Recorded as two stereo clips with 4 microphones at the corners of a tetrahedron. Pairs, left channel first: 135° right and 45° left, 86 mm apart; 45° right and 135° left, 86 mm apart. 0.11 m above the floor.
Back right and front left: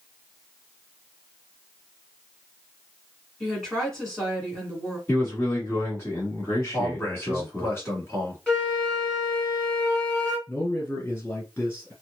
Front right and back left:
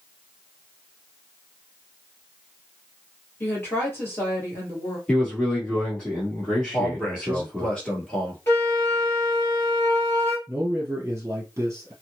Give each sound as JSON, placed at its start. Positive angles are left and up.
{"t": 3.4, "sound": "a woman speaking", "azimuth_deg": -60, "distance_m": 1.6}
{"t": 5.1, "sound": "a man speaking", "azimuth_deg": -115, "distance_m": 1.3}
{"t": 6.7, "sound": "a man speaking", "azimuth_deg": -115, "distance_m": 1.3}
{"t": 8.5, "sound": "a flute", "azimuth_deg": -55, "distance_m": 1.8}
{"t": 10.5, "sound": "a man speaking", "azimuth_deg": -175, "distance_m": 1.9}